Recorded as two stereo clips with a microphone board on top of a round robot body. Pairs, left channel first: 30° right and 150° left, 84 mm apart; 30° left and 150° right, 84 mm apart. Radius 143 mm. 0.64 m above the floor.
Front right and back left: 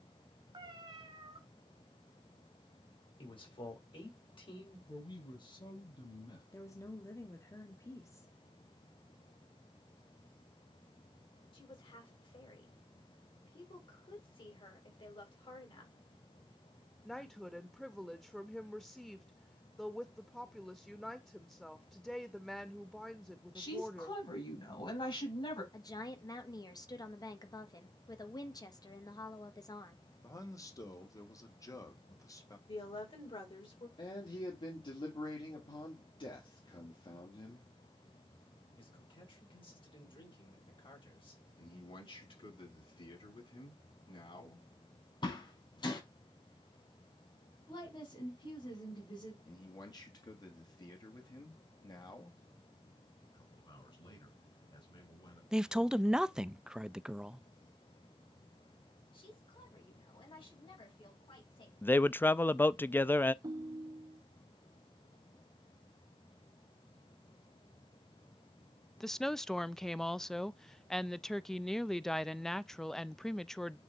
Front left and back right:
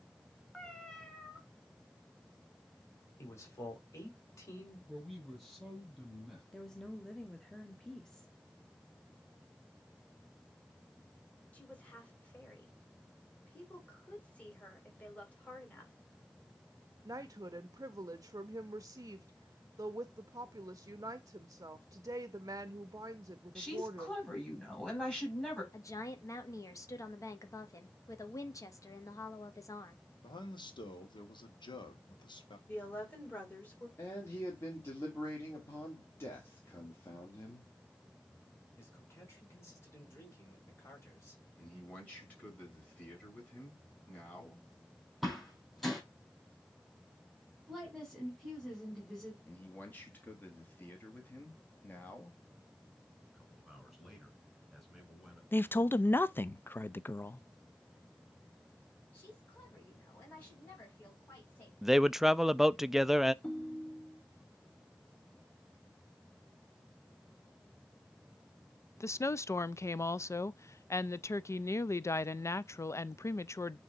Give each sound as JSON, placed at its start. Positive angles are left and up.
{"t": 0.5, "sound": "a cat meowing", "azimuth_deg": 115, "distance_m": 1.1}
{"t": 3.2, "sound": "a man speaking", "azimuth_deg": -25, "distance_m": 4.0}
{"t": 4.9, "sound": "a man speaking", "azimuth_deg": -55, "distance_m": 5.5}
{"t": 6.5, "sound": "a woman speaking", "azimuth_deg": -50, "distance_m": 1.3}
{"t": 11.5, "sound": "a woman speaking", "azimuth_deg": -40, "distance_m": 3.5}
{"t": 17.1, "sound": "a woman speaking", "azimuth_deg": -115, "distance_m": 0.8}
{"t": 23.6, "sound": "a woman speaking", "azimuth_deg": -50, "distance_m": 5.0}
{"t": 25.7, "sound": "a woman speaking", "azimuth_deg": -10, "distance_m": 1.7}
{"t": 30.2, "sound": "a man speaking", "azimuth_deg": 15, "distance_m": 2.0}
{"t": 32.7, "sound": "a woman speaking", "azimuth_deg": -40, "distance_m": 4.0}
{"t": 34.0, "sound": "a man speaking", "azimuth_deg": -30, "distance_m": 1.9}
{"t": 38.8, "sound": "a man speaking", "azimuth_deg": -30, "distance_m": 5.0}
{"t": 41.6, "sound": "a man speaking", "azimuth_deg": -45, "distance_m": 5.5}
{"t": 45.2, "sound": "a door slam", "azimuth_deg": -60, "distance_m": 5.5}
{"t": 47.7, "sound": "a woman speaking", "azimuth_deg": -55, "distance_m": 4.0}
{"t": 49.5, "sound": "a man speaking", "azimuth_deg": -30, "distance_m": 1.6}
{"t": 53.3, "sound": "a man speaking", "azimuth_deg": -55, "distance_m": 4.0}
{"t": 55.5, "sound": "a man speaking", "azimuth_deg": 75, "distance_m": 0.7}
{"t": 59.1, "sound": "a woman speaking", "azimuth_deg": -40, "distance_m": 4.5}
{"t": 61.8, "sound": "a man speaking", "azimuth_deg": -65, "distance_m": 0.5}
{"t": 63.4, "sound": "a ringtone", "azimuth_deg": 110, "distance_m": 1.4}
{"t": 69.0, "sound": "a woman speaking", "azimuth_deg": 50, "distance_m": 0.6}